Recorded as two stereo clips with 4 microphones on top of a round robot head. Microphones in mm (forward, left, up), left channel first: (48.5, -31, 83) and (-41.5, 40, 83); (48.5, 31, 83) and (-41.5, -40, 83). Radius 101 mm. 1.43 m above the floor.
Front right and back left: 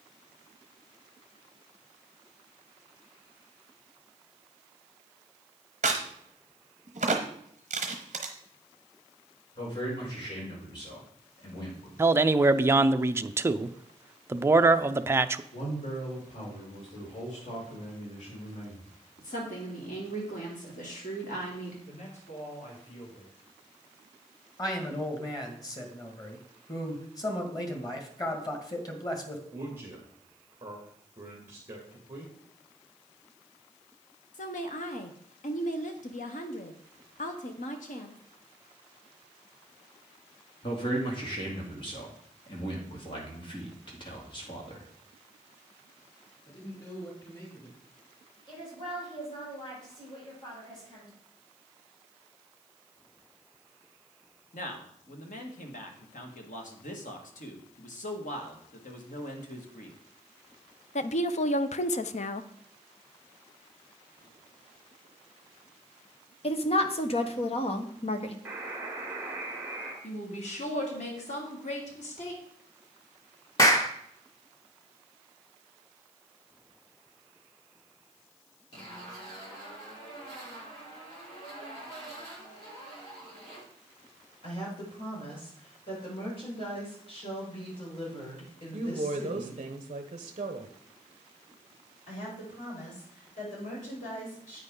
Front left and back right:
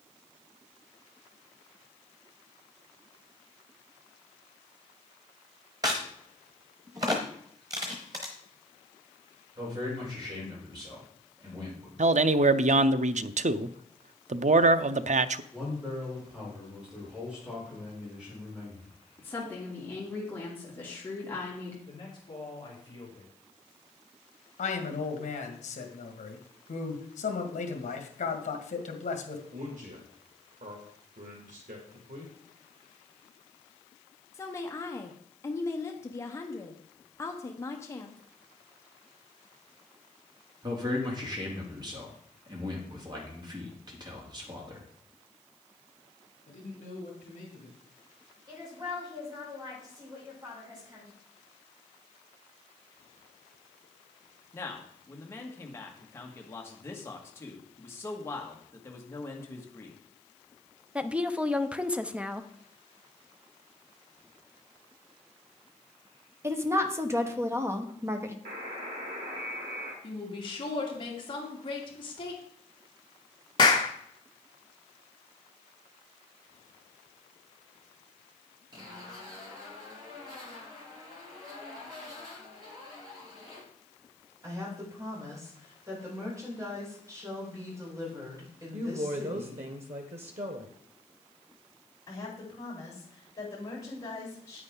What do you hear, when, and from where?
5.8 s a crack: 165° left, 0.8 m
9.6 s a man speaking: 90° right, 6.5 m
12.0 s a man speaking: 150° right, 0.5 m
15.5 s a man speaking: 60° right, 6 m
19.2 s a woman speaking: 35° right, 3 m
21.9 s a man speaking: 15° right, 2.5 m
24.6 s a man speaking: 20° left, 1.9 m
29.5 s a man speaking: 145° right, 2 m
34.3 s a woman speaking: 30° right, 0.9 m
40.6 s a man speaking: 85° right, 2.5 m
46.5 s a man speaking: 20° left, 4.5 m
48.5 s a woman speaking: 90° right, 7.5 m
54.5 s a man speaking: 30° right, 1.8 m
61.0 s a woman speaking: 60° right, 0.6 m
66.4 s a woman speaking: 75° right, 1.1 m
68.5 s a buzzer: 140° right, 1.9 m
70.0 s a woman speaking: 10° right, 2.5 m
73.6 s a clap: 10° left, 0.5 m
78.7 s a zipper: 85° right, 5.5 m
84.4 s a woman speaking: 80° right, 6.5 m
88.7 s a woman speaking: 175° right, 0.8 m
92.1 s a woman speaking: 25° right, 7 m